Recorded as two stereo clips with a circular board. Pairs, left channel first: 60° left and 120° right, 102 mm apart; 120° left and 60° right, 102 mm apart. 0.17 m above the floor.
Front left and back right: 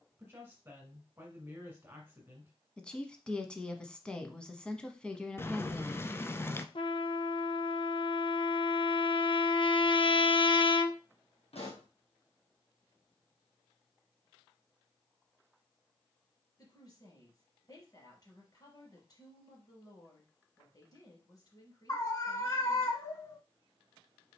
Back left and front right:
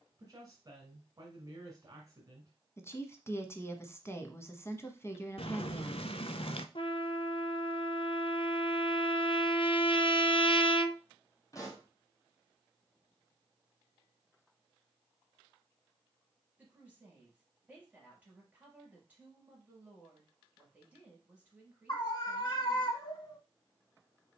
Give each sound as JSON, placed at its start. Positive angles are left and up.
{"t": 0.2, "sound": "a woman speaking", "azimuth_deg": -70, "distance_m": 1.9}
{"t": 2.8, "sound": "a woman speaking", "azimuth_deg": 130, "distance_m": 1.1}
{"t": 5.4, "sound": "boiling", "azimuth_deg": 125, "distance_m": 0.6}
{"t": 6.8, "sound": "a trumpet", "azimuth_deg": 90, "distance_m": 0.6}
{"t": 11.5, "sound": "a pop", "azimuth_deg": 65, "distance_m": 2.0}
{"t": 16.6, "sound": "a woman speaking", "azimuth_deg": 10, "distance_m": 3.5}
{"t": 21.9, "sound": "a scream", "azimuth_deg": 100, "distance_m": 1.4}